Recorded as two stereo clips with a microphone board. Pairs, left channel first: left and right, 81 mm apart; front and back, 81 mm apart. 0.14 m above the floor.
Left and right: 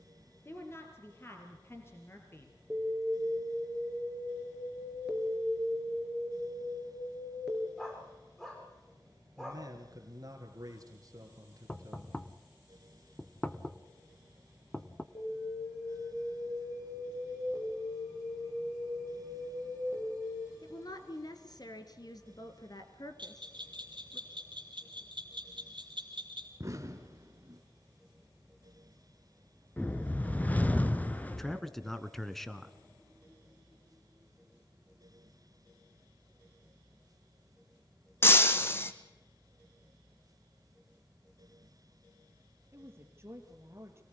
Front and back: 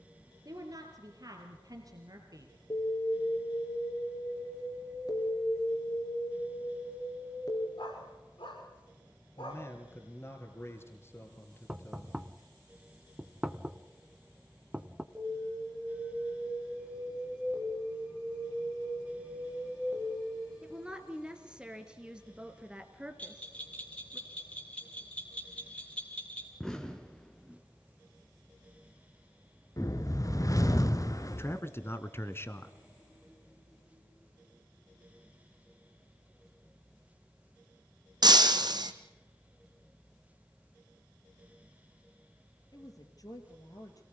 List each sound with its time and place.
0.5 s a woman speaking: 145° left, 2.5 m
2.7 s an alarm: 10° right, 3.5 m
7.8 s a dog barking: 10° left, 8 m
9.4 s a man speaking: 55° right, 3 m
11.7 s knocking: 115° left, 0.7 m
15.2 s an alarm: 90° left, 9 m
20.6 s a woman speaking: 105° left, 2 m
23.2 s a bell: 75° right, 2.5 m
26.6 s an explosion: 80° right, 2 m
29.8 s a whoosh: 25° left, 1.1 m
31.3 s a man speaking: 5° left, 1.1 m
38.2 s breaking glass: 150° left, 1.4 m
42.7 s a woman speaking: 35° right, 3 m